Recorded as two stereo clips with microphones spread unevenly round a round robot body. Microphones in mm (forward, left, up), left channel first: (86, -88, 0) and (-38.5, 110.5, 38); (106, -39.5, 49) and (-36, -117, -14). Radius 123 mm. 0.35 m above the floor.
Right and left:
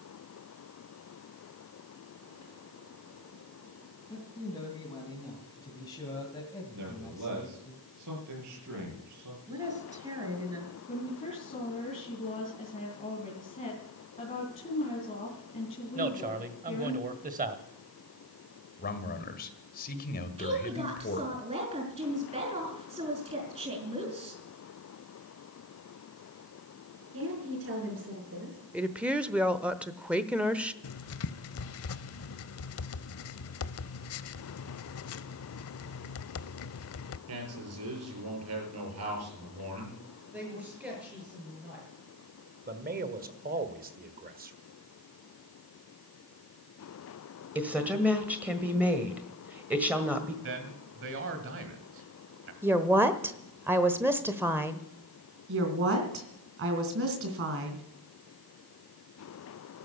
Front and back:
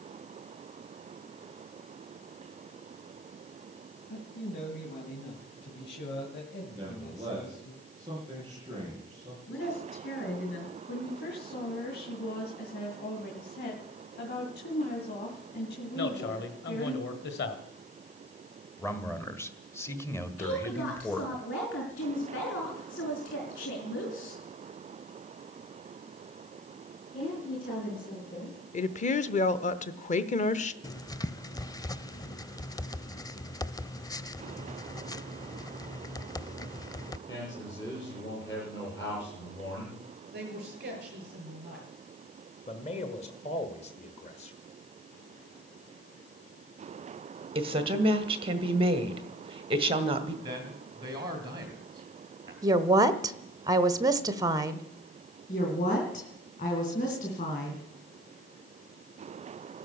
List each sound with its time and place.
4.1 s a man speaking: 15° left, 3.5 m; by 7.7 s 10° left, 1.8 m
6.7 s a man speaking: 140° left, 8 m
9.5 s a woman speaking: 50° left, 5.5 m
10.9 s a woman speaking: straight ahead, 2.5 m
15.9 s a man speaking: 65° left, 1.8 m
18.8 s a man speaking: 65° right, 1.7 m
20.4 s a woman speaking: 55° left, 5.5 m
27.1 s a woman speaking: 85° left, 7 m
28.7 s a woman speaking: 20° left, 0.8 m
30.8 s writing: 50° right, 0.6 m
37.3 s a man speaking: 105° left, 7.5 m
40.3 s a man speaking: 155° right, 7 m
42.7 s a man speaking: 90° left, 1.6 m
47.5 s a woman speaking: 150° right, 1.7 m
50.4 s a man speaking: 155° left, 2.5 m
52.6 s a woman speaking: 150° right, 1.0 m
55.5 s a woman speaking: 90° left, 3 m